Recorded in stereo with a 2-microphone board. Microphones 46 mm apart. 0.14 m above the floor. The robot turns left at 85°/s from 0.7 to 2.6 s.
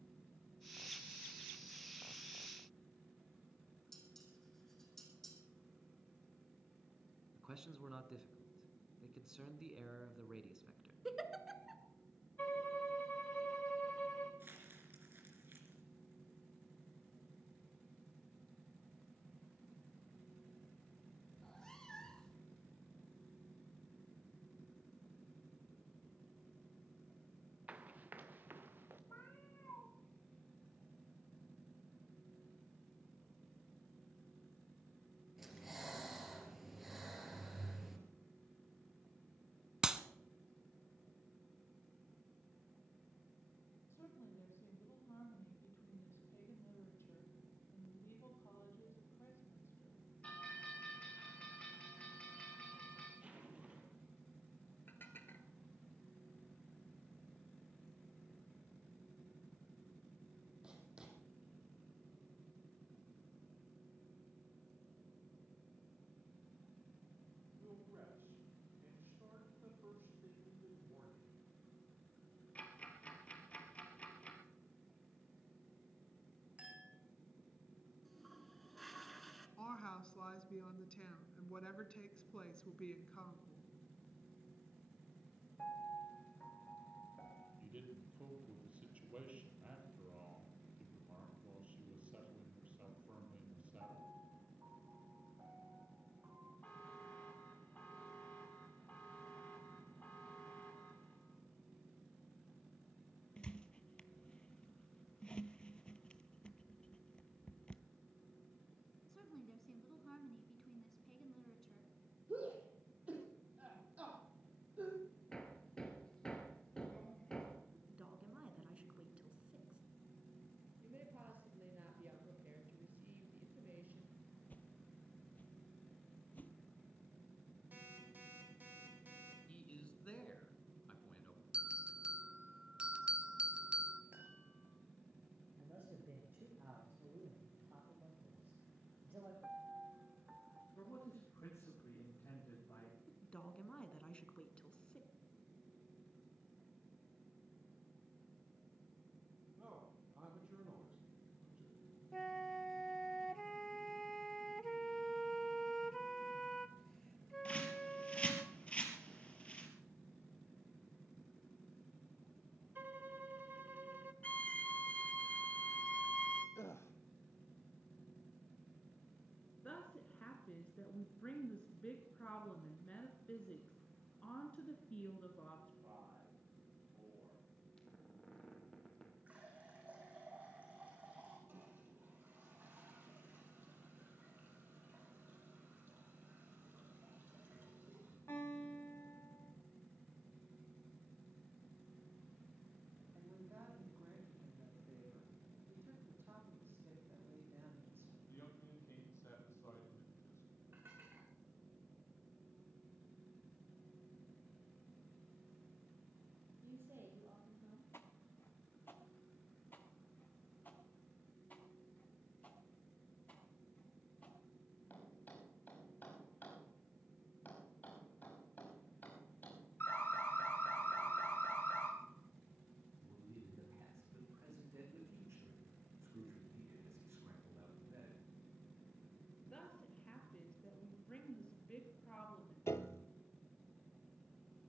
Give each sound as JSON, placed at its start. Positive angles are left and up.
{"t": 3.9, "sound": "dishes clattering", "side_deg": 10, "distance_m": 4.5}
{"t": 7.3, "sound": "a man speaking", "side_deg": -10, "distance_m": 1.2}
{"t": 11.1, "sound": "a giggle", "side_deg": -5, "distance_m": 1.1}
{"t": 12.4, "sound": "a violin", "side_deg": 35, "distance_m": 2.5}
{"t": 14.4, "sound": "crumpling", "side_deg": -50, "distance_m": 2.5}
{"t": 21.4, "sound": "a cat meowing", "side_deg": 15, "distance_m": 1.0}
{"t": 27.7, "sound": "running footsteps", "side_deg": -30, "distance_m": 1.0}
{"t": 29.1, "sound": "a cat meowing", "side_deg": 65, "distance_m": 9.5}
{"t": 35.4, "sound": "breathing", "side_deg": -10, "distance_m": 3.5}
{"t": 39.8, "sound": "a clap", "side_deg": -15, "distance_m": 0.8}
{"t": 43.9, "sound": "a woman speaking", "side_deg": 65, "distance_m": 4.0}
{"t": 50.2, "sound": "a bell", "side_deg": 30, "distance_m": 5.0}
{"t": 53.2, "sound": "a zipper", "side_deg": -30, "distance_m": 3.0}
{"t": 54.9, "sound": "dishes clattering", "side_deg": 50, "distance_m": 1.7}
{"t": 60.6, "sound": "writing", "side_deg": -20, "distance_m": 4.5}
{"t": 67.6, "sound": "a man speaking", "side_deg": -50, "distance_m": 6.0}
{"t": 72.5, "sound": "ticking", "side_deg": 30, "distance_m": 2.5}
{"t": 76.6, "sound": "a clink", "side_deg": -25, "distance_m": 5.0}
{"t": 78.0, "sound": "a toilet flushing", "side_deg": 5, "distance_m": 1.2}
{"t": 79.6, "sound": "a woman speaking", "side_deg": 20, "distance_m": 1.0}
{"t": 85.6, "sound": "a piano", "side_deg": 35, "distance_m": 1.7}
{"t": 87.6, "sound": "a man speaking", "side_deg": -30, "distance_m": 4.0}
{"t": 93.8, "sound": "a piano", "side_deg": -80, "distance_m": 6.5}
{"t": 96.6, "sound": "a buzzer", "side_deg": 40, "distance_m": 3.5}
{"t": 103.4, "sound": "a squeak", "side_deg": 20, "distance_m": 0.6}
{"t": 109.1, "sound": "a woman speaking", "side_deg": 5, "distance_m": 1.1}
{"t": 112.3, "sound": "a shout", "side_deg": -30, "distance_m": 6.0}
{"t": 115.3, "sound": "hammering", "side_deg": 20, "distance_m": 2.0}
{"t": 117.7, "sound": "a woman speaking", "side_deg": -25, "distance_m": 1.8}
{"t": 120.8, "sound": "a woman speaking", "side_deg": -40, "distance_m": 3.5}
{"t": 124.5, "sound": "a whoosh", "side_deg": 40, "distance_m": 0.6}
{"t": 127.7, "sound": "an alarm clock", "side_deg": -45, "distance_m": 3.5}
{"t": 129.5, "sound": "a man speaking", "side_deg": 25, "distance_m": 1.8}
{"t": 131.5, "sound": "a bell", "side_deg": -20, "distance_m": 0.9}
{"t": 134.1, "sound": "a chime", "side_deg": -50, "distance_m": 3.0}
{"t": 135.6, "sound": "a man speaking", "side_deg": -45, "distance_m": 2.5}
{"t": 139.4, "sound": "a piano", "side_deg": -15, "distance_m": 0.6}
{"t": 140.8, "sound": "a man speaking", "side_deg": 80, "distance_m": 9.0}
{"t": 143.1, "sound": "a woman speaking", "side_deg": 25, "distance_m": 1.4}
{"t": 149.6, "sound": "a man speaking", "side_deg": -30, "distance_m": 4.0}
{"t": 152.1, "sound": "a flute", "side_deg": 10, "distance_m": 0.5}
{"t": 157.4, "sound": "a bird", "side_deg": 30, "distance_m": 3.0}
{"t": 162.8, "sound": "a violin", "side_deg": -45, "distance_m": 0.6}
{"t": 164.2, "sound": "a violin", "side_deg": 35, "distance_m": 1.4}
{"t": 166.6, "sound": "a gasp", "side_deg": 80, "distance_m": 0.9}
{"t": 169.6, "sound": "a woman speaking", "side_deg": 30, "distance_m": 1.5}
{"t": 175.8, "sound": "a man speaking", "side_deg": -75, "distance_m": 8.5}
{"t": 177.8, "sound": "a squeak", "side_deg": 15, "distance_m": 3.0}
{"t": 179.3, "sound": "a running tap", "side_deg": -35, "distance_m": 5.5}
{"t": 181.5, "sound": "a toilet flushing", "side_deg": -45, "distance_m": 5.0}
{"t": 188.3, "sound": "a guitar", "side_deg": 75, "distance_m": 7.0}
{"t": 193.1, "sound": "a woman speaking", "side_deg": -60, "distance_m": 6.5}
{"t": 198.3, "sound": "a man speaking", "side_deg": 75, "distance_m": 5.0}
{"t": 200.7, "sound": "dishes clattering", "side_deg": -65, "distance_m": 7.5}
{"t": 206.6, "sound": "a woman speaking", "side_deg": -55, "distance_m": 4.5}
{"t": 207.9, "sound": "footsteps", "side_deg": 60, "distance_m": 1.6}
{"t": 214.9, "sound": "a thud", "side_deg": 40, "distance_m": 6.0}
{"t": 219.8, "sound": "an alarm", "side_deg": 55, "distance_m": 2.5}
{"t": 223.0, "sound": "a man speaking", "side_deg": -80, "distance_m": 8.5}
{"t": 229.5, "sound": "a woman speaking", "side_deg": 25, "distance_m": 3.5}
{"t": 232.7, "sound": "a piano", "side_deg": 75, "distance_m": 0.8}